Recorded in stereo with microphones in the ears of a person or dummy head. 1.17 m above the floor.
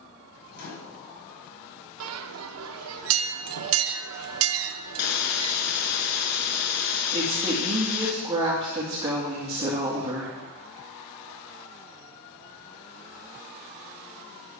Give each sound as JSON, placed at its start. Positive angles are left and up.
{"t": 0.5, "sound": "a microwave", "side_deg": 85, "distance_m": 2.5}
{"t": 2.0, "sound": "a bell", "side_deg": -80, "distance_m": 0.5}
{"t": 5.0, "sound": "a hiss", "side_deg": 60, "distance_m": 1.4}
{"t": 7.1, "sound": "a woman speaking", "side_deg": -35, "distance_m": 1.9}